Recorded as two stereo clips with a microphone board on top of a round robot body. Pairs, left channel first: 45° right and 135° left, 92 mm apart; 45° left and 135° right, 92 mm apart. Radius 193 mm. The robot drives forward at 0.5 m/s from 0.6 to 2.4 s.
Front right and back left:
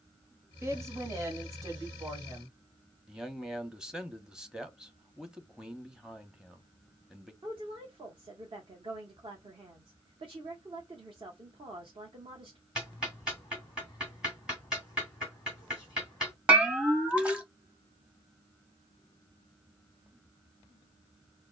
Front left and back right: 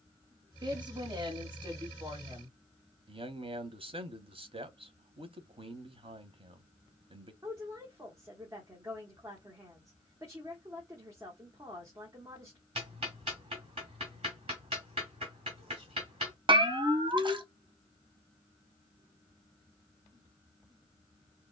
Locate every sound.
0.6 s a woman speaking: 170° right, 1.5 m
3.1 s a man speaking: 145° right, 0.9 m
7.4 s a woman speaking: 165° left, 1.0 m
12.8 s ticking: 145° right, 0.9 m
16.5 s a bell: 150° right, 1.3 m